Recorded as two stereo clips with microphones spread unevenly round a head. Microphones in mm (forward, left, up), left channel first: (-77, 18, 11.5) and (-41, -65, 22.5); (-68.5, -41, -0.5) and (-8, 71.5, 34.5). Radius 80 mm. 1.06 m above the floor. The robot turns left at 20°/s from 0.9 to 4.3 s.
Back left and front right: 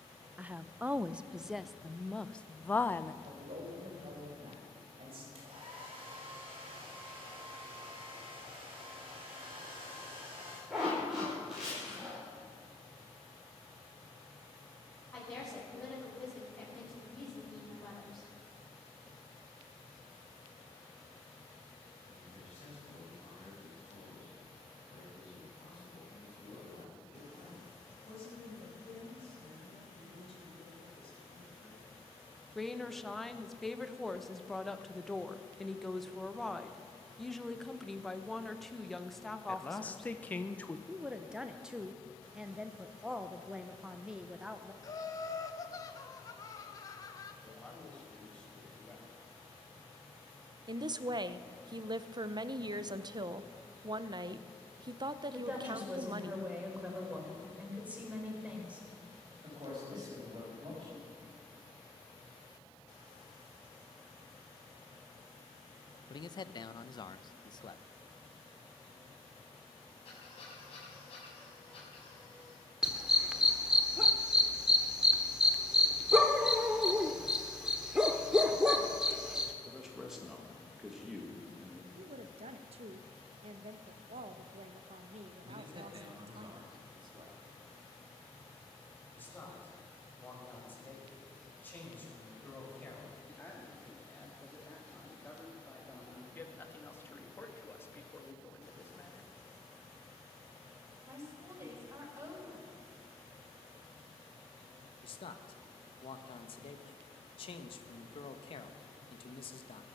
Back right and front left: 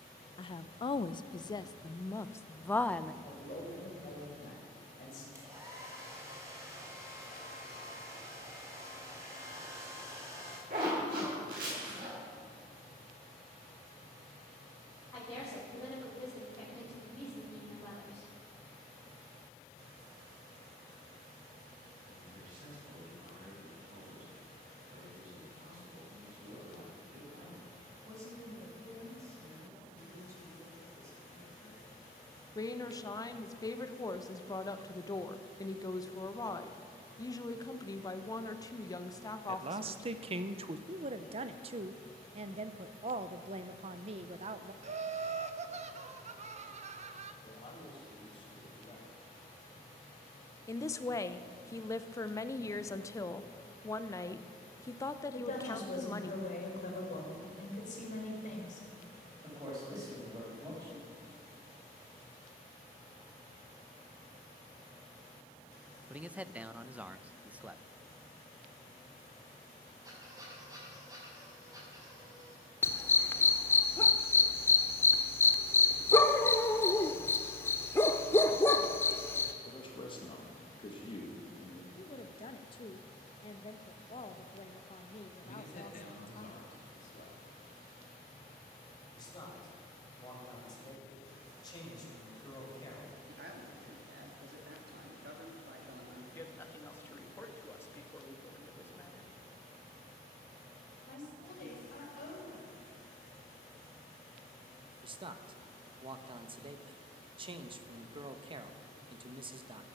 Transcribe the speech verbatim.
I have always possessed the most violent. I dare say political wisdom kept into the reason in your letters. Rain or shine, his favorite horse is brought up to the door, and he goes for a ride, usually accompanied by one or two young staff officers. At last they came to it. He would have done it too, and then put all the blame upon me without... In this way, he lived for many years until, one night, he thought that he would count his money. The way a clever woman and could see many things. Of course, this is the word motion. Putting his head down on his arms, he slept. Let's rest now, because you... You would have done it too, and then put all the blame upon me without lost my time. He stopped, walked down the stairs, changed from the girl Carol. You have nothing else to report to us before we go into this matter. My school days are over. He stopped, walked on sedately, changed from the girl Carol into Missus Dot.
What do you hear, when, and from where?
0.4 s a woman speaking: 145° right, 0.5 m; by 3.1 s 170° left, 0.5 m
3.2 s a man speaking: 65° right, 4 m; by 5.2 s 85° right, 4 m
5.3 s a hair dryer: 15° right, 2 m
10.7 s a zipper: 20° left, 5 m
15.1 s a woman speaking: 175° left, 5 m
22.0 s a man speaking: 75° left, 6 m
28.1 s a woman speaking: 130° left, 7.5 m
32.5 s a woman speaking: 165° right, 1.1 m
39.5 s a man speaking: 80° left, 0.7 m
40.9 s a woman speaking: 20° left, 0.7 m
44.8 s laughter: 90° left, 1.1 m
47.4 s a man speaking: 170° right, 5.5 m
50.7 s a woman speaking: 90° right, 0.6 m
55.3 s a woman speaking: 140° right, 4.5 m
59.4 s a man speaking: 5° right, 5 m
66.1 s a man speaking: 145° left, 0.6 m
70.0 s a squeak: 120° left, 6.5 m
72.8 s a dog barking: 25° right, 0.7 m
79.7 s a man speaking: 155° right, 1.8 m
82.0 s a woman speaking: 70° right, 0.8 m
85.4 s a man speaking: 100° right, 3 m
89.1 s a man speaking: 175° right, 5.5 m
93.3 s a man speaking: 35° left, 2 m
96.3 s a man speaking: 175° left, 2 m
101.1 s a woman speaking: 125° right, 5 m
105.0 s a man speaking: 115° left, 1.2 m